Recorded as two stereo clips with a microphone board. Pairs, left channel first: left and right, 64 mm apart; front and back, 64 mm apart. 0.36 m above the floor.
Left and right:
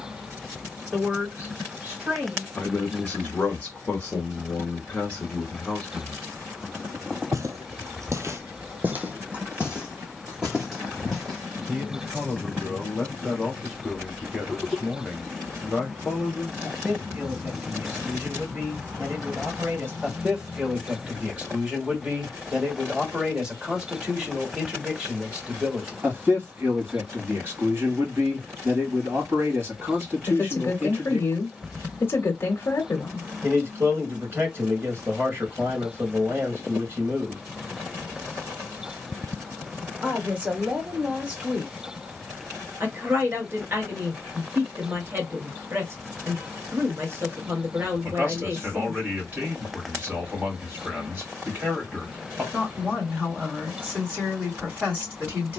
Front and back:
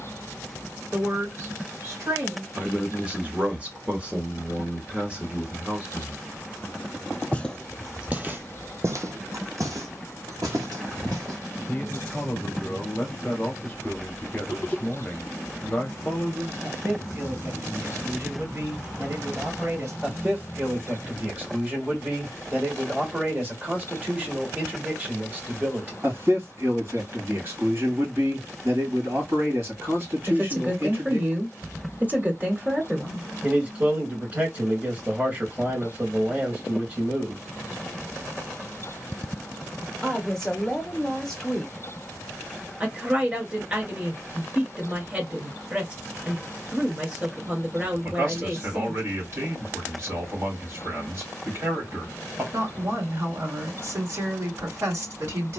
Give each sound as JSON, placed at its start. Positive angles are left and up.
{"t": 0.9, "sound": "a woman speaking", "azimuth_deg": -150, "distance_m": 1.8}
{"t": 2.6, "sound": "a man speaking", "azimuth_deg": 140, "distance_m": 1.1}
{"t": 7.3, "sound": "footsteps", "azimuth_deg": -65, "distance_m": 0.6}
{"t": 11.7, "sound": "a man speaking", "azimuth_deg": 10, "distance_m": 1.5}
{"t": 16.6, "sound": "a man speaking", "azimuth_deg": -135, "distance_m": 2.5}
{"t": 20.0, "sound": "a man speaking", "azimuth_deg": -150, "distance_m": 1.5}
{"t": 26.0, "sound": "a man speaking", "azimuth_deg": -145, "distance_m": 2.0}
{"t": 30.3, "sound": "a woman speaking", "azimuth_deg": 130, "distance_m": 1.2}
{"t": 33.4, "sound": "a man speaking", "azimuth_deg": -130, "distance_m": 2.0}
{"t": 40.0, "sound": "a woman speaking", "azimuth_deg": -70, "distance_m": 1.0}
{"t": 42.8, "sound": "a woman speaking", "azimuth_deg": -120, "distance_m": 1.6}
{"t": 48.0, "sound": "a man speaking", "azimuth_deg": -150, "distance_m": 2.5}
{"t": 52.5, "sound": "a woman speaking", "azimuth_deg": -155, "distance_m": 2.5}